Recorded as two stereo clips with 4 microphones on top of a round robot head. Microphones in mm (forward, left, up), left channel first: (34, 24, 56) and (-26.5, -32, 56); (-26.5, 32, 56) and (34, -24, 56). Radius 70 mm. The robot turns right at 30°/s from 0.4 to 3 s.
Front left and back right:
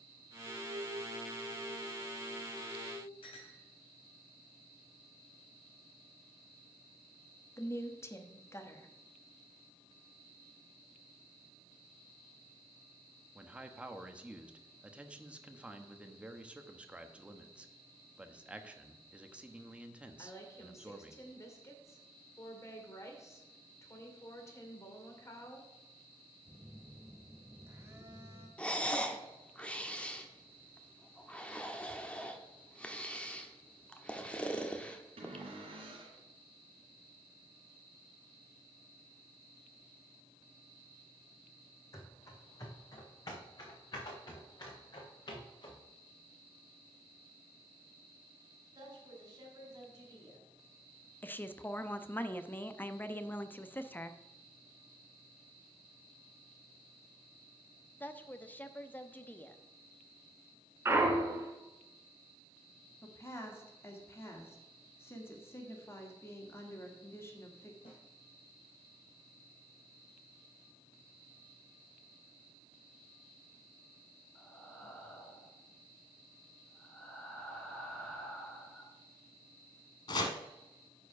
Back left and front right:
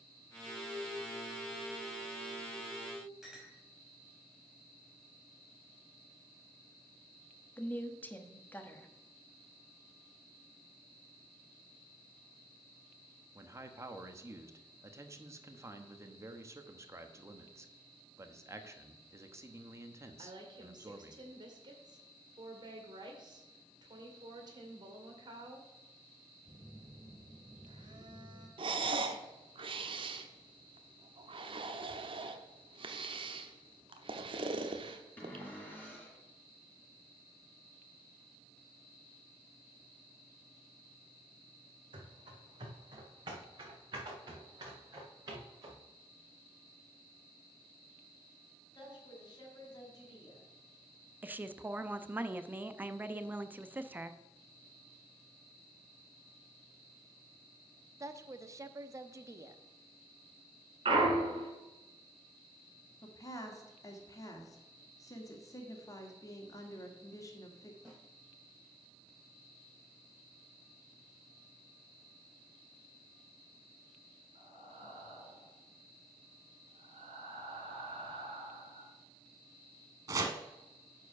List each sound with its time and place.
0.5 s a flute: 75° right, 1.3 m; by 3.1 s straight ahead, 1.3 m
3.2 s a clink: 40° left, 3.5 m
7.6 s a woman speaking: 80° left, 1.2 m
13.3 s a man speaking: 70° right, 1.1 m
20.2 s a woman speaking: 10° right, 2.5 m
26.4 s a phone buzzing: 75° right, 1.9 m
28.6 s breathing: 35° right, 1.0 m
35.2 s a cupboard door: 150° right, 3 m
41.9 s running footsteps: 10° right, 2.0 m; by 45.8 s 5° left, 4.5 m
48.8 s a woman speaking: straight behind, 4.5 m
51.2 s a woman speaking: straight ahead, 0.6 m
58.0 s a woman speaking: 15° right, 0.9 m
60.9 s a clunk: 75° right, 1.7 m
63.0 s a woman speaking: 95° left, 2 m
67.8 s a snare drum: 35° left, 4 m
74.3 s breathing: 35° right, 3 m
80.1 s chopping: 5° left, 0.8 m